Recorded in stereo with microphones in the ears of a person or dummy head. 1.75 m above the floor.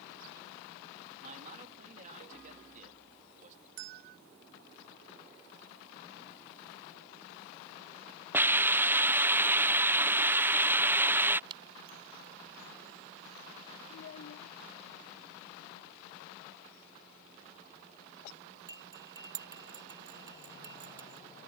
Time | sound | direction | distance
1.2 | a man speaking | 45° right (ahead or behind) | ?
3.8 | a bell | 55° right (ahead or behind) | ?
8.3 | a hiss | 10° right (ahead or behind) | ?
11.5 | a crack | 30° right (ahead or behind) | ?
13.9 | a child speaking | 70° left (ahead or behind) | ?
18.7 | cutlery clinking | 20° right (ahead or behind) | ?